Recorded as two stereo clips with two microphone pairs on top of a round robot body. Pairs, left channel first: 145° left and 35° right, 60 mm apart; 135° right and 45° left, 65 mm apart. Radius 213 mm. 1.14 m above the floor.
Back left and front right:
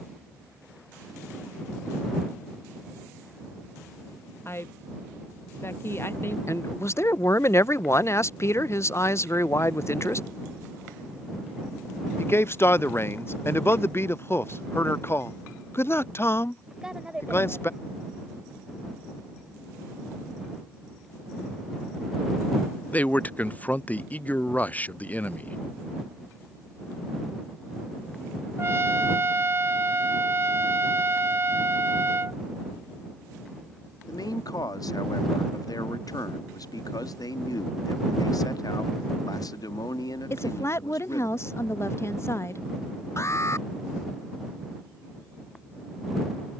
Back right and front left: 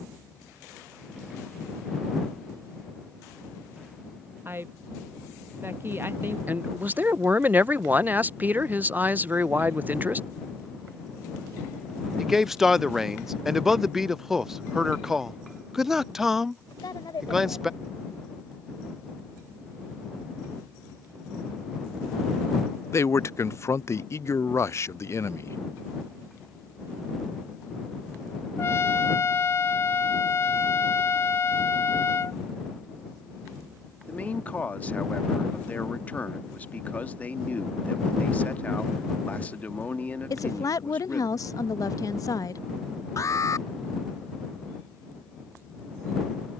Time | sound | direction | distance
4.5 | a woman speaking | 100° left | ?
6.5 | a man speaking | 105° left | ?
12.2 | a man speaking | 115° left | ?
16.7 | a woman speaking | 115° right | ?
22.9 | a man speaking | 160° right | ?
28.6 | a trumpet | 85° right | ?
34.1 | a man speaking | 155° left | ?
40.3 | a woman speaking | 170° right | ?
43.2 | an alarm | 175° right | ?